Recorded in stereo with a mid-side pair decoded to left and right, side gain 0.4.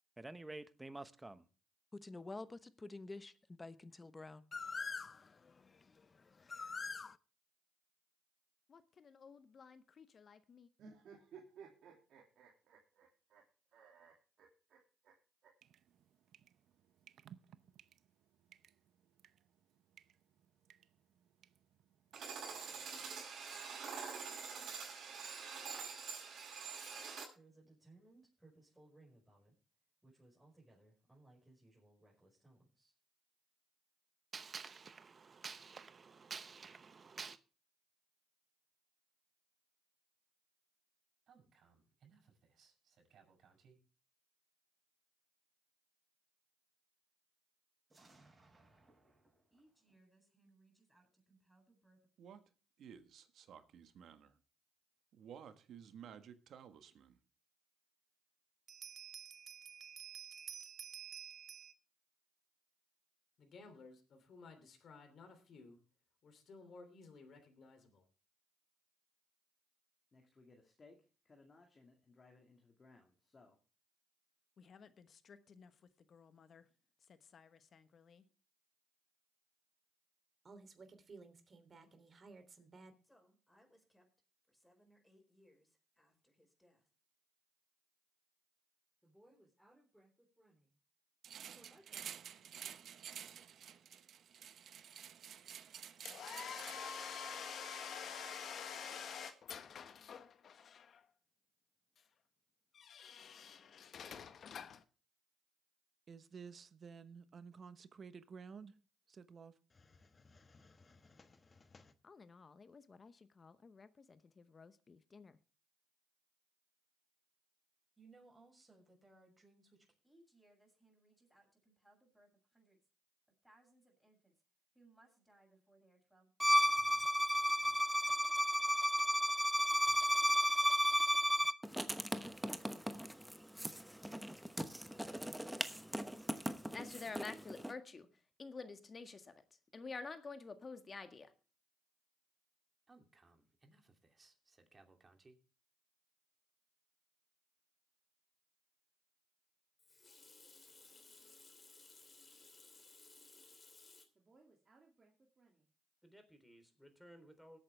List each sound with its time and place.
0.2 s a man speaking: 10° right, 1.1 m
1.9 s a woman speaking: 25° left, 1.0 m
4.5 s a bird: 40° left, 0.5 m
8.7 s a woman speaking: 55° left, 0.7 m
10.8 s laughter: 65° right, 2.5 m
15.6 s dripping: 65° right, 0.6 m
22.1 s hammering: 60° right, 6 m
27.4 s a man speaking: 5° right, 5.5 m
34.3 s a gunshot: 35° right, 0.9 m
41.3 s a man speaking: 60° right, 6.5 m
47.9 s an explosion: 20° right, 6.5 m
49.5 s a woman speaking: 5° left, 8 m
52.2 s a man speaking: 65° right, 1.5 m
58.7 s a bell: 50° right, 0.8 m
63.4 s a man speaking: 65° left, 3 m
70.1 s a man speaking: 35° left, 2 m
74.6 s a woman speaking: 55° left, 1.2 m
80.5 s a woman speaking: 35° right, 3 m
83.0 s a woman speaking: 15° left, 5.5 m
89.0 s a woman speaking: 5° left, 4 m
91.2 s a rattle: 60° right, 0.8 m
96.0 s a hair dryer: 65° left, 1.4 m
99.4 s a squeak: 60° left, 0.8 m
106.1 s a woman speaking: 45° right, 1.1 m
109.7 s a hiss: 35° left, 1.1 m
112.0 s a woman speaking: 40° left, 0.8 m
118.0 s a woman speaking: 15° right, 6 m
120.0 s a woman speaking: straight ahead, 8 m
126.4 s a violin: 5° left, 0.5 m
131.6 s writing: straight ahead, 1.0 m
136.7 s a woman speaking: 40° left, 1.6 m
142.9 s a man speaking: 25° right, 3 m
149.8 s a running tap: 35° left, 2.5 m
154.2 s a woman speaking: 30° right, 2.5 m
156.0 s a man speaking: 5° left, 3.5 m